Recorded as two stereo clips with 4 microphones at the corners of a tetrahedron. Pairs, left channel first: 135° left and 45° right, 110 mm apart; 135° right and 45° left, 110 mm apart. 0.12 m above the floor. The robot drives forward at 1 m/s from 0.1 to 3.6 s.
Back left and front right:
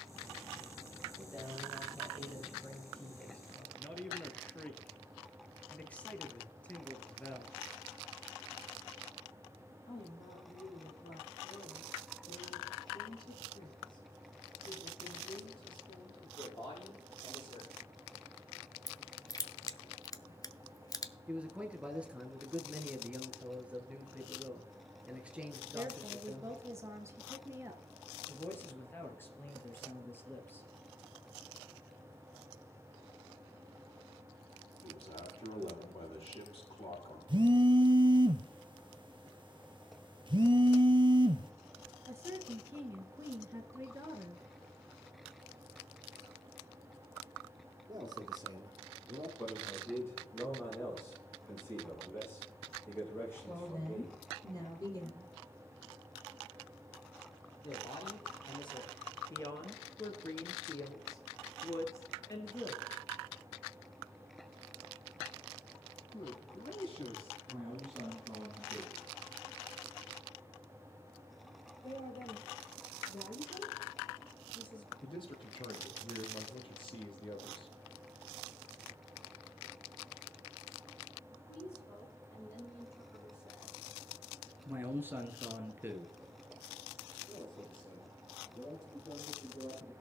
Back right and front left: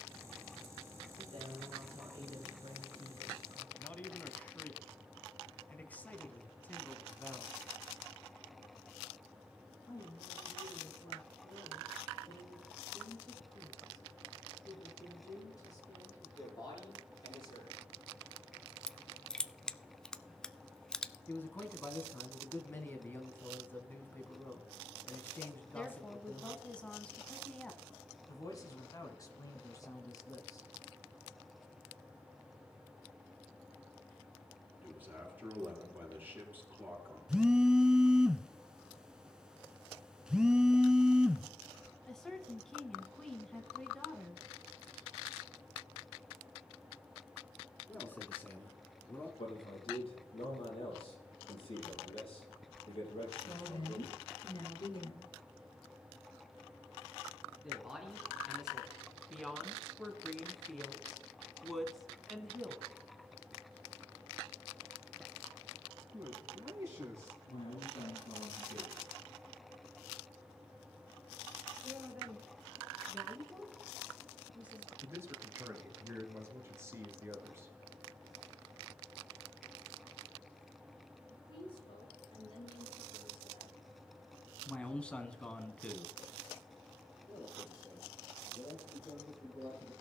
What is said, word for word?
Not even a streak. An excitedly tingled bell. Oh, not really a black bird, but it seems to choose. It has been really to stand to the body on the surface. He was acquainted by this time with a good many of the young fellows of Newspaper Row, and exchanged gossip with them. Therefore, with both his arms to pick me up. The voices without explained their soundless lips. It was after eleven by the ship's clock on. A certain king and queen had three daughters. Well, said the sailor, not but if I did, no man else conceive of this. He got wretched from them. Now begin. Their body and the soul. Beyond were green fields, woods, and hills. Good gracious, my own son calls it. Where are they? Valuable? The mister concerned with mirrored as much at sea as the others. The queen spoke, and then the interpreter said, my own son's gone too. Well, said the son, well, because if you go out to the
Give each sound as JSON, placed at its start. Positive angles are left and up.
{"t": 1.2, "sound": "a man speaking", "azimuth_deg": 35, "distance_m": 4.5}
{"t": 3.8, "sound": "a man speaking", "azimuth_deg": -175, "distance_m": 1.1}
{"t": 9.9, "sound": "a woman speaking", "azimuth_deg": 170, "distance_m": 4.0}
{"t": 16.4, "sound": "a man speaking", "azimuth_deg": 175, "distance_m": 6.5}
{"t": 18.9, "sound": "crushing", "azimuth_deg": 145, "distance_m": 0.5}
{"t": 21.3, "sound": "a man speaking", "azimuth_deg": -100, "distance_m": 1.4}
{"t": 25.7, "sound": "a woman speaking", "azimuth_deg": -65, "distance_m": 1.2}
{"t": 28.3, "sound": "a man speaking", "azimuth_deg": -165, "distance_m": 1.8}
{"t": 34.8, "sound": "a man speaking", "azimuth_deg": 115, "distance_m": 4.5}
{"t": 37.3, "sound": "a phone buzzing", "azimuth_deg": -35, "distance_m": 0.6}
{"t": 42.1, "sound": "a woman speaking", "azimuth_deg": -50, "distance_m": 1.4}
{"t": 47.9, "sound": "a man speaking", "azimuth_deg": -70, "distance_m": 1.7}
{"t": 49.4, "sound": "a man speaking", "azimuth_deg": -160, "distance_m": 5.0}
{"t": 53.5, "sound": "a woman speaking", "azimuth_deg": -175, "distance_m": 2.5}
{"t": 57.6, "sound": "a man speaking", "azimuth_deg": 130, "distance_m": 2.0}
{"t": 59.3, "sound": "a woman speaking", "azimuth_deg": 135, "distance_m": 1.4}
{"t": 66.1, "sound": "a man speaking", "azimuth_deg": 105, "distance_m": 3.0}
{"t": 67.5, "sound": "a man speaking", "azimuth_deg": -135, "distance_m": 6.5}
{"t": 71.8, "sound": "a woman speaking", "azimuth_deg": 120, "distance_m": 2.0}
{"t": 75.0, "sound": "a man speaking", "azimuth_deg": 110, "distance_m": 2.5}
{"t": 81.3, "sound": "a woman speaking", "azimuth_deg": -160, "distance_m": 4.5}
{"t": 84.7, "sound": "a man speaking", "azimuth_deg": -70, "distance_m": 1.1}
{"t": 87.3, "sound": "a man speaking", "azimuth_deg": 175, "distance_m": 4.5}